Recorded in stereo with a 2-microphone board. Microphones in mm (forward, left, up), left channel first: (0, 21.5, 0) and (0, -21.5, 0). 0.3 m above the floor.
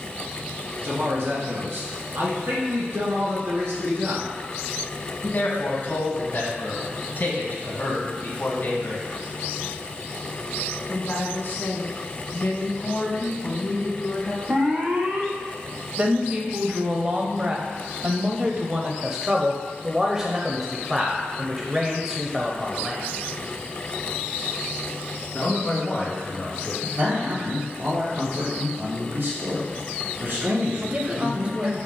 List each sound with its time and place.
0.8 s a man speaking: 70° right (ahead or behind), 3 m
5.2 s a man speaking: 50° left (ahead or behind), 2.5 m
10.9 s a woman speaking: 55° left (ahead or behind), 2 m
14.5 s an alarm: 40° right (ahead or behind), 1.8 m
16.0 s a woman speaking: 30° right (ahead or behind), 1.1 m
19.0 s a man speaking: 10° right (ahead or behind), 0.9 m
25.3 s a man speaking: 20° left (ahead or behind), 3.5 m
26.8 s a man speaking: 65° right (ahead or behind), 3.5 m
30.8 s a woman speaking: 25° right (ahead or behind), 1.0 m